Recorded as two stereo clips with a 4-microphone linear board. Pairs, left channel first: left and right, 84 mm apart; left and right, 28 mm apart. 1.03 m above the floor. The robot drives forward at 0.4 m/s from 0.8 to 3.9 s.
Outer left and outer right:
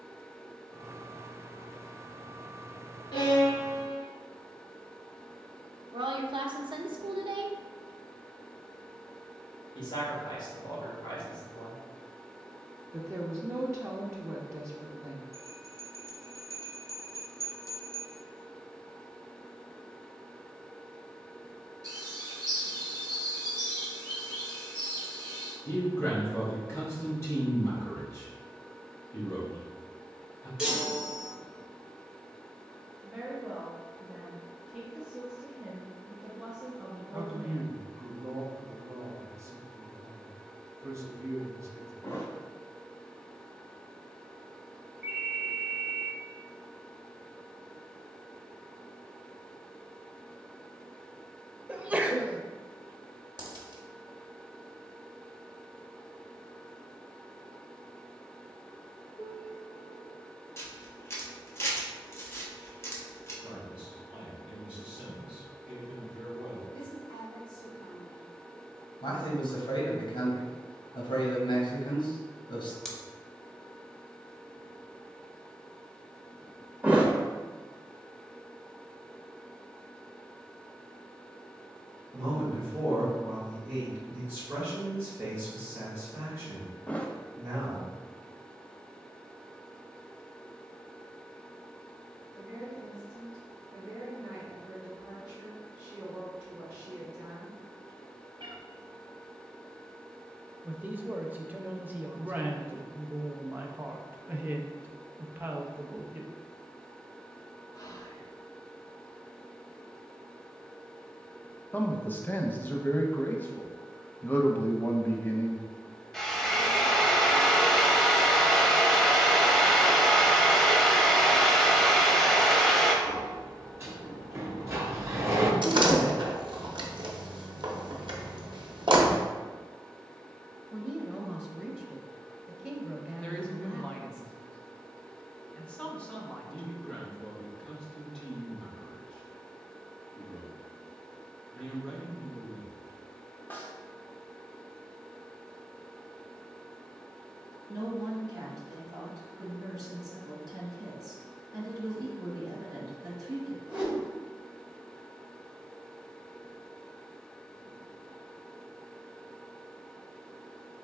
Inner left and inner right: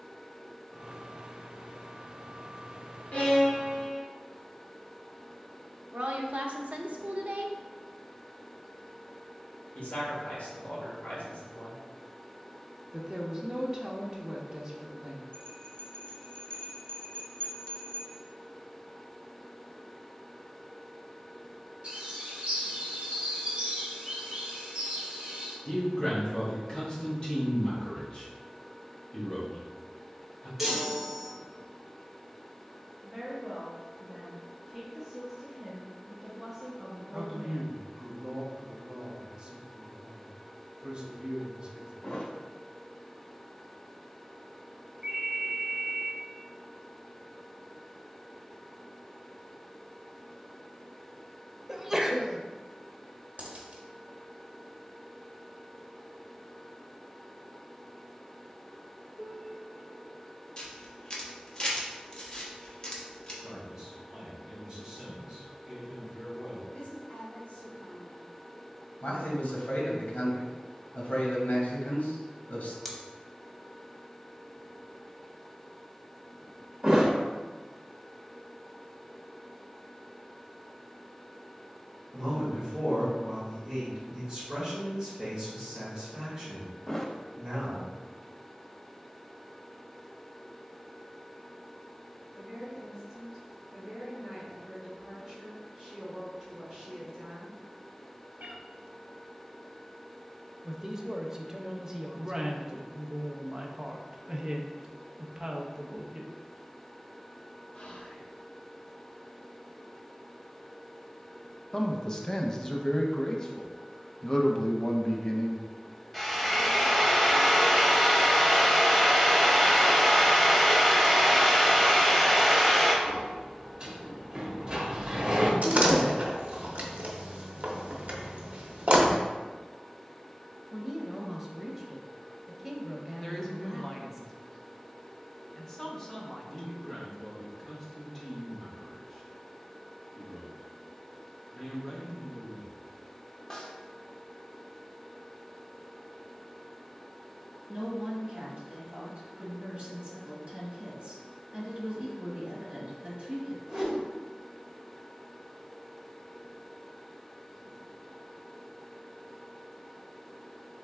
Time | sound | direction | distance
3.1 | a violin | 60° left (ahead or behind) | 1.4 m
5.9 | a woman speaking | 75° right (ahead or behind) | 0.7 m
9.8 | a man speaking | 60° left (ahead or behind) | 1.8 m
12.9 | a woman speaking | 35° right (ahead or behind) | 0.5 m
15.3 | a bell | 45° left (ahead or behind) | 1.2 m
21.8 | a bird | 45° right (ahead or behind) | 1.5 m
25.6 | a man speaking | 30° left (ahead or behind) | 1.9 m
30.6 | a chime | 10° right (ahead or behind) | 1.2 m
33.0 | a woman speaking | 10° right (ahead or behind) | 0.7 m
37.1 | a man speaking | 35° right (ahead or behind) | 0.8 m
42.0 | a thud | 35° left (ahead or behind) | 0.9 m
45.0 | a ringtone | 10° right (ahead or behind) | 1.0 m
51.7 | a sneeze | 15° right (ahead or behind) | 0.5 m
53.4 | a dropped coin | 55° right (ahead or behind) | 0.9 m
59.2 | a piano | 20° left (ahead or behind) | 0.6 m
60.6 | a camera shutter | 30° left (ahead or behind) | 0.9 m
63.4 | a man speaking | 15° right (ahead or behind) | 1.8 m
66.7 | a woman speaking | 60° left (ahead or behind) | 1.9 m
69.0 | a man speaking | 70° left (ahead or behind) | 1.3 m
72.8 | scissors | 5° left (ahead or behind) | 0.9 m
76.8 | a thud | 15° right (ahead or behind) | 1.0 m
82.1 | a man speaking | 30° right (ahead or behind) | 1.9 m
86.9 | a thud | 15° left (ahead or behind) | 0.6 m
92.3 | a woman speaking | 20° right (ahead or behind) | 2.0 m
98.4 | a cat meowing | 75° right (ahead or behind) | 0.5 m
100.6 | a man speaking | 20° right (ahead or behind) | 0.6 m
102.2 | a woman speaking | 25° right (ahead or behind) | 0.6 m
107.7 | whispering | 45° left (ahead or behind) | 0.9 m
111.7 | a man speaking | 20° left (ahead or behind) | 0.6 m
116.1 | a drill | 5° left (ahead or behind) | 0.7 m
123.0 | a sliding door | 35° right (ahead or behind) | 0.8 m
125.6 | a door slam | 70° right (ahead or behind) | 0.7 m
130.7 | a woman speaking | 20° right (ahead or behind) | 0.6 m
133.2 | a woman speaking | 15° left (ahead or behind) | 0.8 m
136.5 | a man speaking | 10° left (ahead or behind) | 1.2 m
143.5 | a snare drum | 20° left (ahead or behind) | 0.6 m
147.7 | a woman speaking | 45° right (ahead or behind) | 1.4 m
153.7 | a whoosh | 15° right (ahead or behind) | 1.9 m